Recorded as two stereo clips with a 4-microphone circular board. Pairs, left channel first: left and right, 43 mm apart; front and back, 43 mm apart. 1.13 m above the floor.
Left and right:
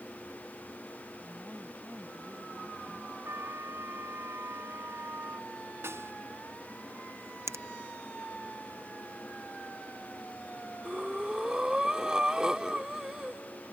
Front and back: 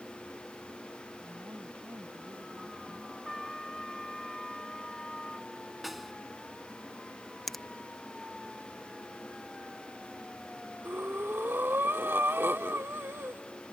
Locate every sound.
1.2 s a woman speaking: 170° right
3.2 s a trumpet: 80° right
5.8 s a snare drum: 90° right
7.5 s a finger snap: 80° right
10.8 s breathing: 160° right